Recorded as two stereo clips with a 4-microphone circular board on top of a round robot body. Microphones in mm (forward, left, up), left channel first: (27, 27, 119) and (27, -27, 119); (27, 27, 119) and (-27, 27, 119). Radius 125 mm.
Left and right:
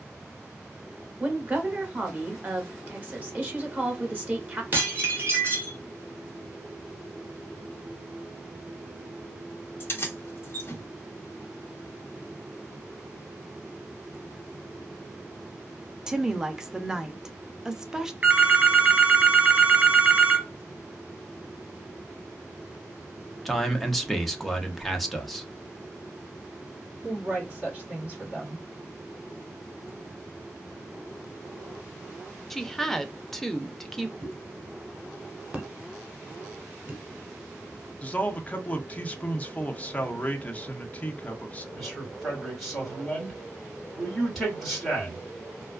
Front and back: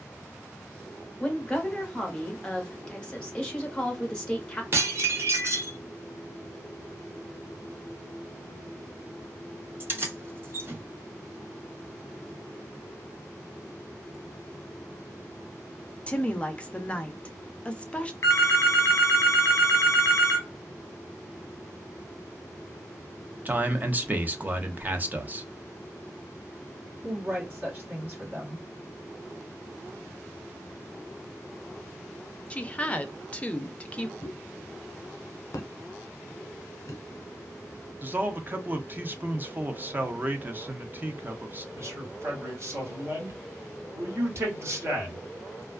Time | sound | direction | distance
1.2 | a woman speaking | 60° right | 1.2 m
4.7 | dishes clattering | 140° right | 1.1 m
9.8 | keys jangling | 140° left | 1.2 m
16.1 | a woman speaking | 25° right | 0.7 m
18.2 | a phone ringing | 30° right | 1.0 m
23.4 | a man speaking | straight behind | 0.8 m
27.0 | a woman speaking | 145° right | 1.6 m
32.5 | a woman speaking | 15° left | 0.6 m
34.2 | a pop | 25° right | 0.9 m
38.0 | a man speaking | 145° left | 0.8 m
41.8 | a man speaking | 175° right | 1.9 m